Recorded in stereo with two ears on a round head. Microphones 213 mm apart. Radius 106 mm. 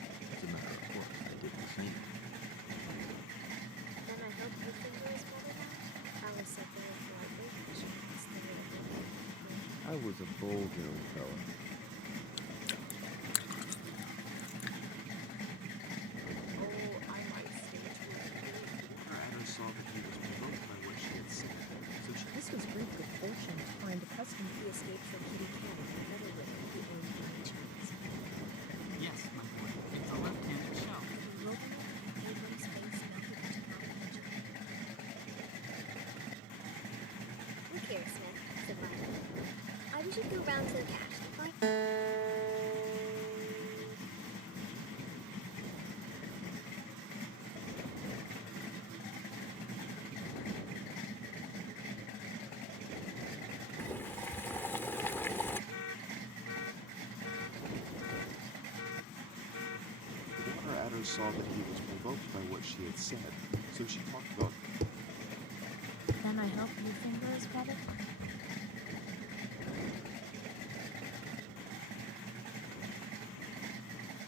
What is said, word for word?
As a matter of course, I did the same. Then I hope you think it was better now? Alice said very politely. She was the I was a bold young fella. Oh, I might stay too. Anna saw that he was provoked by what she had said. So she this was great good fortune to find the custom he escaped from Kitty Cat and another with the owned by chance. Yes, my boy. It's a left-handed shell. Abram's face melted into comprehension. Look here, Smith, said Violet. I wish you'd go round to the cache, like. Saw that he was provoked by what she had said, so she talked about. Then I hope your finger is better.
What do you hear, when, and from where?
0.3 s a man speaking: 70° left (ahead or behind)
4.1 s a woman speaking: 50° right (ahead or behind)
9.8 s a man speaking: 10° left (ahead or behind)
12.4 s chewing: 50° left (ahead or behind)
16.6 s a woman speaking: 55° right (ahead or behind)
18.8 s a man speaking: 60° left (ahead or behind)
22.4 s a woman speaking: 35° right (ahead or behind)
24.6 s a woman speaking: 45° left (ahead or behind)
29.0 s a man speaking: 90° left
31.1 s a woman speaking: 60° right (ahead or behind)
37.7 s a woman speaking: 40° right (ahead or behind)
41.6 s a guitar: 50° right (ahead or behind)
53.8 s boiling: 10° left (ahead or behind)
55.7 s an alarm: 60° left (ahead or behind)
60.4 s a man speaking: 25° right (ahead or behind)
63.5 s a thud: 35° right (ahead or behind)
66.2 s a woman speaking: 75° left (ahead or behind)
67.8 s knocking: 75° left (ahead or behind)